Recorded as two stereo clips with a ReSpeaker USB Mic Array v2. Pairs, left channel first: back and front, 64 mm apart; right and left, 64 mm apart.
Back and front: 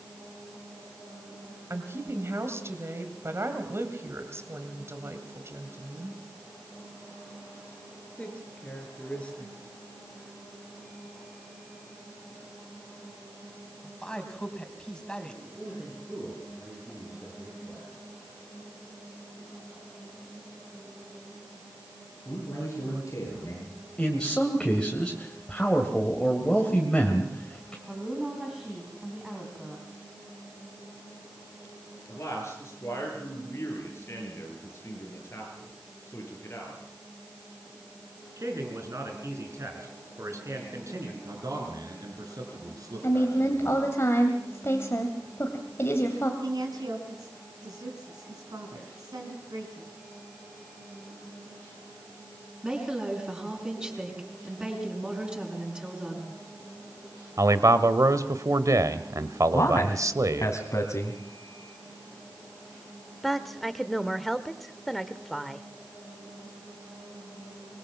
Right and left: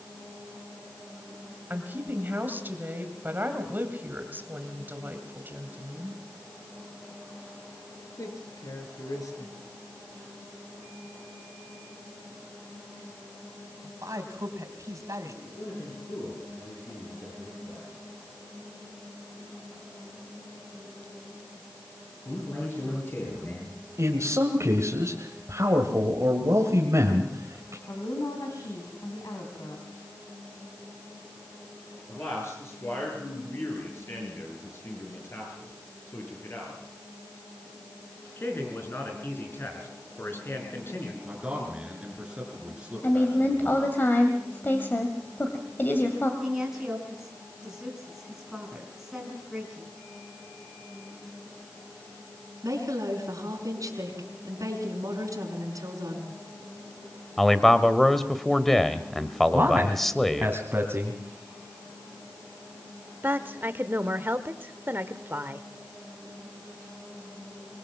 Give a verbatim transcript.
"I'm keeping house today, but I don't live here," explained the delightful gentleman. Sixth characteristic. A five kopeck piece, that is really cool. In some cases, powerful or wealthy men Alas, the squire grew weary of standing there with his finger in the tassel, so he took it out. Shaving was not an easy task, for his hand continued. A dog man imperceptibly slipped. I made lint all the time. Stay, sir. Look, it is your fault. King Antiochus Zeuxis, his father, seventh greatly. Make a loaf a half inch thick and bake in a moderate oven until done. Ali Baba rose before day and followed Why? by his slave. Asked Betsy. But I could no more help it than I could fly.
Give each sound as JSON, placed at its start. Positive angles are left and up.
{"t": 1.7, "sound": "a woman speaking", "azimuth_deg": 40, "distance_m": 2.5}
{"t": 8.2, "sound": "a man speaking", "azimuth_deg": -110, "distance_m": 5.5}
{"t": 13.8, "sound": "a man speaking", "azimuth_deg": 105, "distance_m": 3.5}
{"t": 15.4, "sound": "a man speaking", "azimuth_deg": -75, "distance_m": 9.5}
{"t": 22.2, "sound": "a man speaking", "azimuth_deg": -140, "distance_m": 10.0}
{"t": 24.0, "sound": "a man speaking", "azimuth_deg": 105, "distance_m": 2.0}
{"t": 27.9, "sound": "a woman speaking", "azimuth_deg": -85, "distance_m": 4.0}
{"t": 32.1, "sound": "a man speaking", "azimuth_deg": -130, "distance_m": 8.5}
{"t": 38.4, "sound": "a man speaking", "azimuth_deg": -40, "distance_m": 5.0}
{"t": 41.2, "sound": "a man speaking", "azimuth_deg": 15, "distance_m": 4.5}
{"t": 43.0, "sound": "a woman speaking", "azimuth_deg": -140, "distance_m": 2.0}
{"t": 46.4, "sound": "a woman speaking", "azimuth_deg": 5, "distance_m": 4.5}
{"t": 52.6, "sound": "a woman speaking", "azimuth_deg": 75, "distance_m": 5.5}
{"t": 57.4, "sound": "a man speaking", "azimuth_deg": -5, "distance_m": 1.4}
{"t": 59.5, "sound": "a man speaking", "azimuth_deg": 145, "distance_m": 2.5}
{"t": 63.2, "sound": "a woman speaking", "azimuth_deg": 90, "distance_m": 1.1}